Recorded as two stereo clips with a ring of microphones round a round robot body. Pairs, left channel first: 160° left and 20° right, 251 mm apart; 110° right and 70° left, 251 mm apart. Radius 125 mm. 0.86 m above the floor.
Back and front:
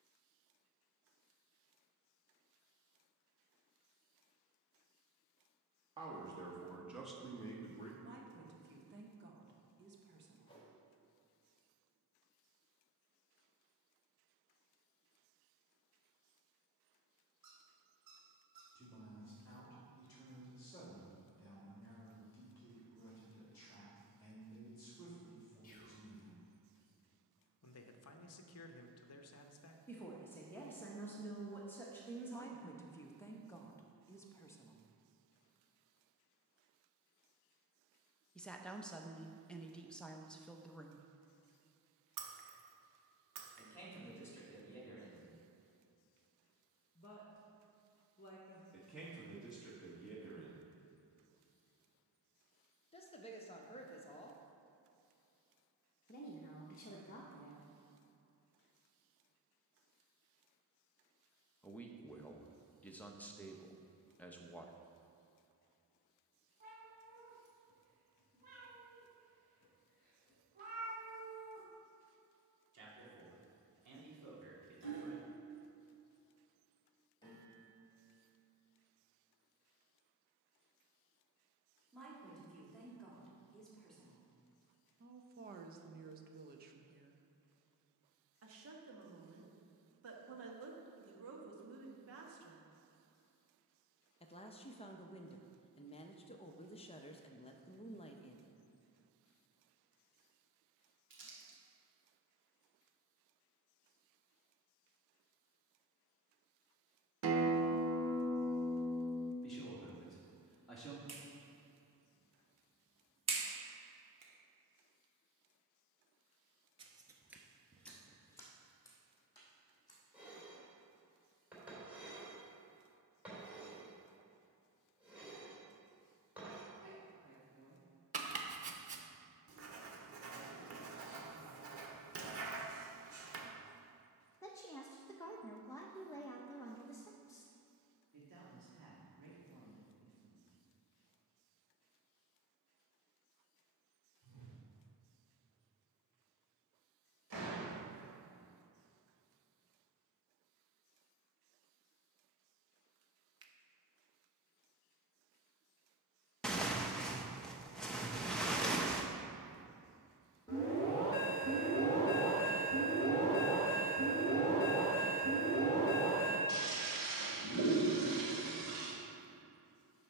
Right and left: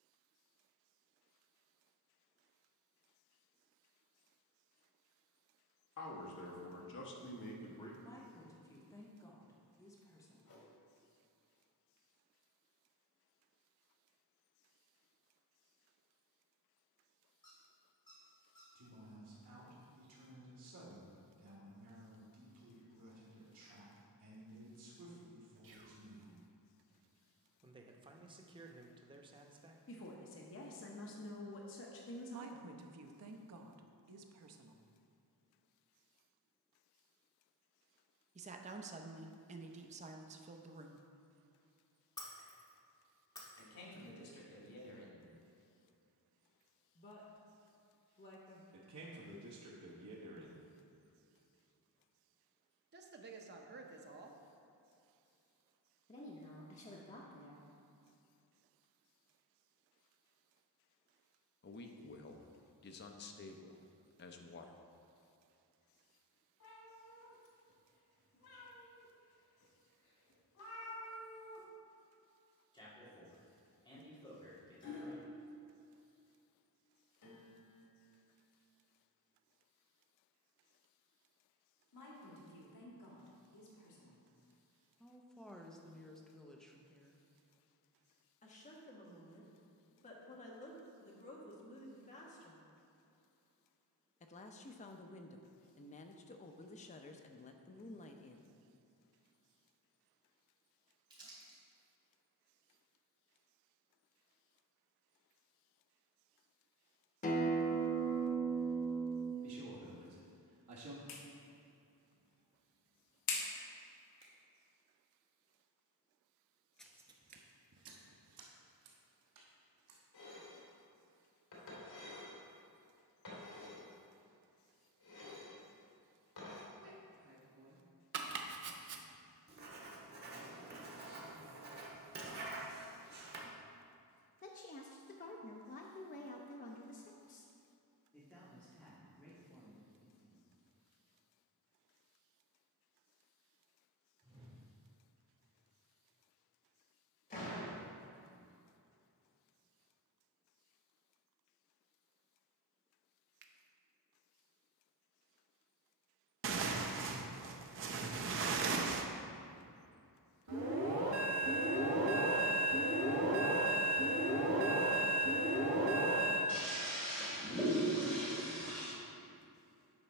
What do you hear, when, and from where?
6.0 s a man speaking: 90° right, 1.7 m; by 7.9 s 170° right, 0.9 m
8.0 s a woman speaking: 40° right, 1.2 m
10.4 s a whoosh: 135° right, 1.5 m
17.4 s a squeak: 40° right, 3 m
18.8 s a man speaking: 80° left, 1.7 m
25.6 s whispering: 105° left, 1.3 m
27.6 s a man speaking: 135° left, 0.7 m
29.9 s a woman speaking: 125° right, 0.8 m
32.3 s a woman speaking: 80° left, 0.8 m
38.4 s a woman speaking: 75° left, 0.5 m
42.2 s breaking glass: 35° right, 1.2 m
43.6 s a man speaking: 120° right, 2 m
47.0 s a woman speaking: 160° right, 0.9 m
48.7 s a man speaking: 65° left, 1.2 m
52.9 s a woman speaking: 100° left, 0.8 m
56.1 s a woman speaking: 165° right, 0.8 m
61.6 s a man speaking: 120° right, 0.6 m
66.6 s a cat meowing: 80° right, 2 m
72.7 s a man speaking: 40° right, 2.5 m
74.8 s hammering: 65° right, 1.9 m
77.2 s a piano: 130° right, 1.6 m
81.9 s a woman speaking: 115° right, 1.8 m
85.0 s a woman speaking: 25° right, 0.7 m
88.4 s a woman speaking: 50° right, 1.3 m
94.2 s a woman speaking: 150° right, 0.5 m
101.1 s crumpling: 5° right, 2 m
107.2 s a guitar: 55° right, 0.8 m
109.4 s a man speaking: 70° left, 1.5 m
111.1 s a clap: 90° right, 1.2 m
114.2 s a finger snap: straight ahead, 1.8 m
116.8 s footsteps: 30° right, 0.8 m; by 120.0 s 85° left, 3 m
120.1 s dishes clattering: 105° right, 2 m
126.7 s a woman speaking: 40° left, 1.7 m
128.1 s chopping: 35° left, 0.7 m
129.5 s writing: 15° left, 1.2 m
134.4 s a woman speaking: 135° right, 0.6 m
138.1 s a man speaking: 30° right, 1.5 m
144.2 s a whoosh: straight ahead, 1.6 m
147.3 s a door slam: 55° right, 3 m
153.4 s a finger snap: 45° left, 0.6 m
156.4 s tearing paper: 70° left, 0.7 m
160.5 s an alarm: 85° left, 2.5 m
166.5 s a toilet flushing: 30° right, 2.5 m